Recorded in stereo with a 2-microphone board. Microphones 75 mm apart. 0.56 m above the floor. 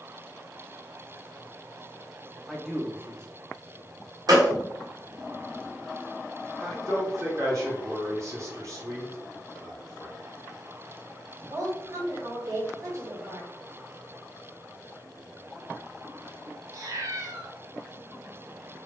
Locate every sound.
2.5 s a man speaking: 5° left (ahead or behind), 0.7 m; by 4.1 s 65° right (ahead or behind), 1.4 m
4.3 s a gunshot: 60° right (ahead or behind), 0.9 m
6.6 s a man speaking: 45° right (ahead or behind), 1.6 m
11.5 s a woman speaking: 45° right (ahead or behind), 1.6 m
16.7 s a cat meowing: 55° right (ahead or behind), 0.8 m